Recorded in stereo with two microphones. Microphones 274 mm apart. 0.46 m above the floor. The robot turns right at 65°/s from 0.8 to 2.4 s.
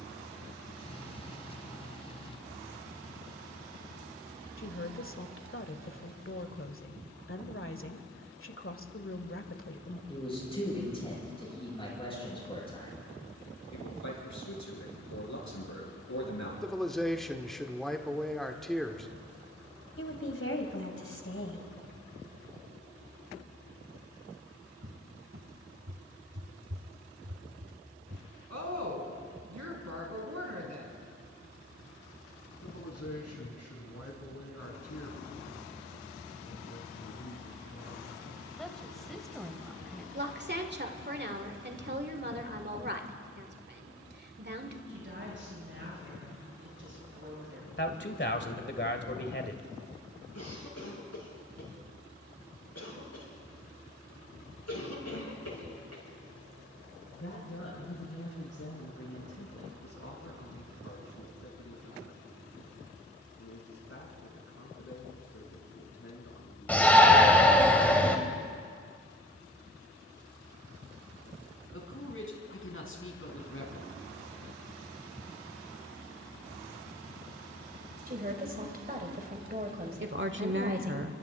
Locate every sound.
4.6 s a woman speaking: 50° left (ahead or behind), 1.5 m
10.1 s a man speaking: 20° left (ahead or behind), 8 m
13.7 s a man speaking: 80° left, 6.5 m
16.6 s a man speaking: centre (ahead or behind), 1.4 m
20.0 s a woman speaking: 50° left (ahead or behind), 2.5 m
24.8 s a cupboard door: 45° right (ahead or behind), 2 m
28.5 s a woman speaking: 70° right (ahead or behind), 5 m
32.6 s a man speaking: 65° left (ahead or behind), 5 m
38.6 s a woman speaking: centre (ahead or behind), 2 m
40.1 s a woman speaking: 40° right (ahead or behind), 1.7 m
44.9 s a woman speaking: 45° right (ahead or behind), 9 m
47.8 s a man speaking: 40° left (ahead or behind), 1.9 m
50.4 s a cough: 65° left (ahead or behind), 7 m
57.1 s a woman speaking: 65° left (ahead or behind), 6.5 m
59.8 s a man speaking: 55° left (ahead or behind), 6 m
66.7 s a shout: 5° left (ahead or behind), 2.5 m
71.7 s a man speaking: 50° left (ahead or behind), 4 m
78.1 s a woman speaking: 35° right (ahead or behind), 2.5 m
80.0 s a woman speaking: 45° right (ahead or behind), 1.3 m